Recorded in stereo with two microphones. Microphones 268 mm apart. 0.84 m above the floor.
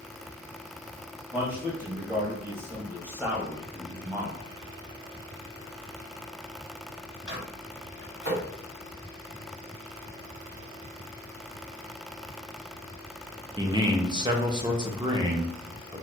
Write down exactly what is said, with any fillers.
Von Schwitten regarded the assembly sourly and demonic. He named several sorts of grain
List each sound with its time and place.
1.3 s a man speaking: 10° right (ahead or behind), 1.0 m
7.3 s a microwave: 50° right (ahead or behind), 1.2 m
13.6 s a man speaking: 15° right (ahead or behind), 0.5 m